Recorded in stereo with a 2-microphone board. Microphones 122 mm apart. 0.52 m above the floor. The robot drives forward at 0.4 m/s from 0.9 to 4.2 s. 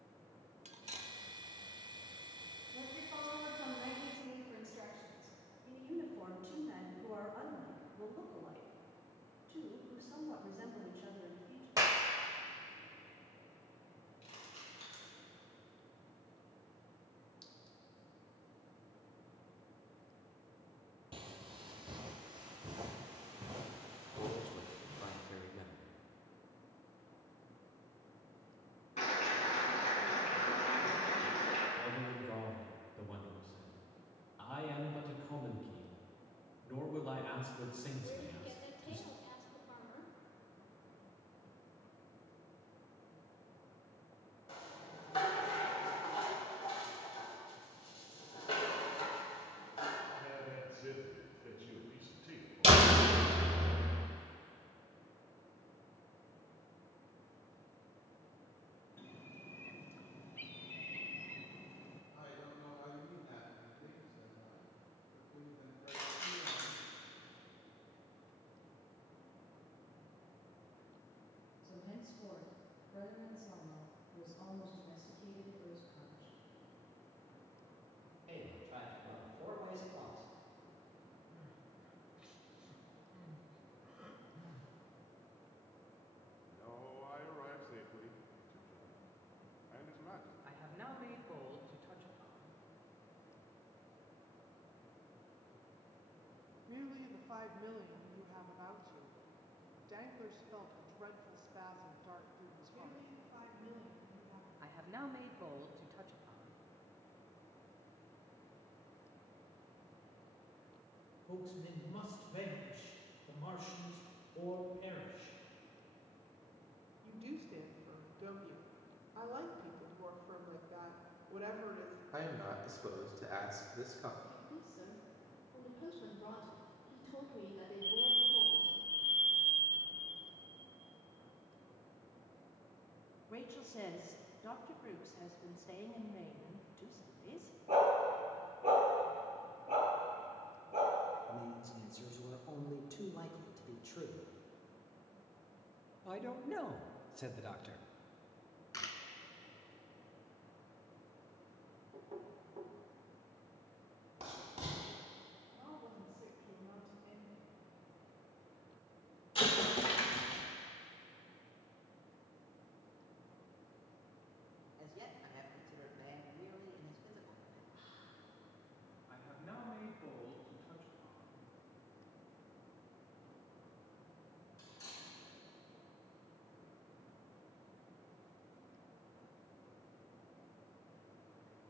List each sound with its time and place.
0.7 s cutlery clinking: 70° right (ahead or behind), 0.7 m
2.7 s a woman speaking: 50° right (ahead or behind), 1.7 m; by 5.4 s 45° right (ahead or behind), 1.8 m
5.6 s a woman speaking: 20° right (ahead or behind), 3.5 m
11.8 s a clap: 30° right (ahead or behind), 1.4 m
14.2 s crushing: 65° left (ahead or behind), 3.5 m
17.4 s a clink: 10° left (ahead or behind), 1.1 m
21.1 s footsteps: 45° right (ahead or behind), 0.7 m; by 25.2 s 30° right (ahead or behind), 3 m
24.2 s a man speaking: 40° left (ahead or behind), 1.0 m
29.0 s a clap: 80° left, 3.5 m
31.8 s a man speaking: 10° left (ahead or behind), 2 m
38.0 s a woman speaking: 60° left (ahead or behind), 1.3 m
44.5 s a rattle: 50° left (ahead or behind), 2.5 m
50.1 s a man speaking: 15° right (ahead or behind), 3 m
52.6 s a door slam: 55° right (ahead or behind), 1.4 m
59.0 s a bird: 20° left (ahead or behind), 0.6 m
62.1 s a man speaking: 65° left (ahead or behind), 3 m
65.9 s crushing: 25° left (ahead or behind), 3 m
71.6 s a woman speaking: 45° left (ahead or behind), 3.5 m
78.3 s a man speaking: 70° right (ahead or behind), 3.5 m
81.3 s crying: 10° right (ahead or behind), 1.3 m
84.3 s a phone buzzing: 5° left (ahead or behind), 4.5 m
86.5 s a man speaking: 15° left (ahead or behind), 1.2 m
90.4 s a man speaking: 15° right (ahead or behind), 1.4 m
96.7 s a woman speaking: 35° right (ahead or behind), 0.8 m
102.7 s a woman speaking: 70° right (ahead or behind), 1.9 m
104.6 s a man speaking: 25° right (ahead or behind), 0.7 m
111.3 s a man speaking: 60° left (ahead or behind), 1.8 m
117.0 s a woman speaking: 55° right (ahead or behind), 1.0 m
122.1 s a man speaking: 25° right (ahead or behind), 1.2 m
124.2 s a woman speaking: 50° left (ahead or behind), 1.2 m
127.8 s a fire alarm: 30° right (ahead or behind), 4.5 m
133.3 s a woman speaking: 20° left (ahead or behind), 1.1 m
137.7 s a dog barking: 85° right, 3.5 m
141.3 s a man speaking: 30° left (ahead or behind), 1.4 m
146.1 s a man speaking: 5° left (ahead or behind), 0.8 m
148.7 s a camera shutter: 30° left (ahead or behind), 0.9 m
151.9 s knocking: 55° right (ahead or behind), 0.9 m
154.2 s writing: 70° right (ahead or behind), 4 m
155.5 s a woman speaking: 35° right (ahead or behind), 2.5 m
159.3 s an explosion: 45° left (ahead or behind), 1.4 m
164.8 s a man speaking: 40° right (ahead or behind), 1.4 m
167.7 s whispering: 45° right (ahead or behind), 3 m
169.1 s a man speaking: 20° left (ahead or behind), 1.4 m
174.6 s cutlery clinking: 30° left (ahead or behind), 4.5 m